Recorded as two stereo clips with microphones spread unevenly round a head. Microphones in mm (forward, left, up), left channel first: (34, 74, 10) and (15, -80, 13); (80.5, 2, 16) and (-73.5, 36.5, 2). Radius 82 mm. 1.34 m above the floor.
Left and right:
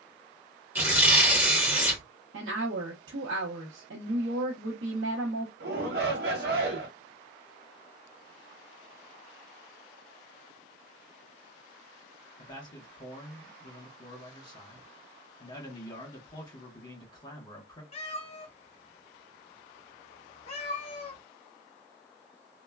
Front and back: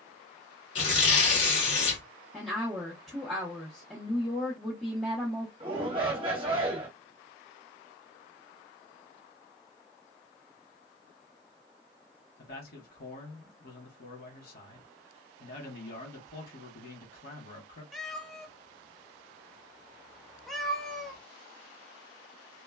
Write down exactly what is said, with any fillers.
An hour, two hours, and New York would be metamorphosed. A basket of corn was on the floor by her side, and out in the yard the poultry were beginning to clamber up.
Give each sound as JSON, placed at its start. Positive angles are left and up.
{"t": 0.8, "sound": "tearing paper", "azimuth_deg": -20, "distance_m": 1.7}
{"t": 2.3, "sound": "a woman speaking", "azimuth_deg": -100, "distance_m": 0.7}
{"t": 5.6, "sound": "a shout", "azimuth_deg": -130, "distance_m": 1.0}
{"t": 12.4, "sound": "a man speaking", "azimuth_deg": 20, "distance_m": 1.2}
{"t": 17.9, "sound": "a cat meowing", "azimuth_deg": 70, "distance_m": 0.7}